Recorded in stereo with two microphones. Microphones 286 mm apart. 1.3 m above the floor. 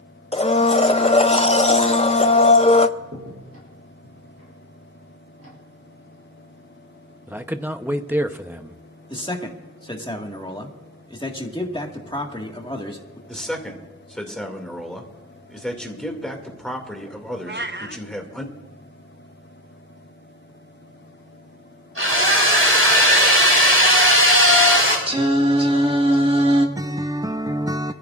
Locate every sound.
0.3 s a blender: 20° left (ahead or behind), 0.6 m
3.0 s a crack: 55° right (ahead or behind), 5.5 m
7.3 s a man speaking: 5° right (ahead or behind), 0.8 m
9.1 s a man speaking: 15° left (ahead or behind), 1.8 m
13.3 s a man speaking: centre (ahead or behind), 2.5 m
17.5 s a cat meowing: 40° right (ahead or behind), 0.6 m
22.0 s a drill: 45° right (ahead or behind), 4.5 m
25.1 s singing: 20° right (ahead or behind), 1.2 m
26.8 s a guitar: 15° right (ahead or behind), 0.5 m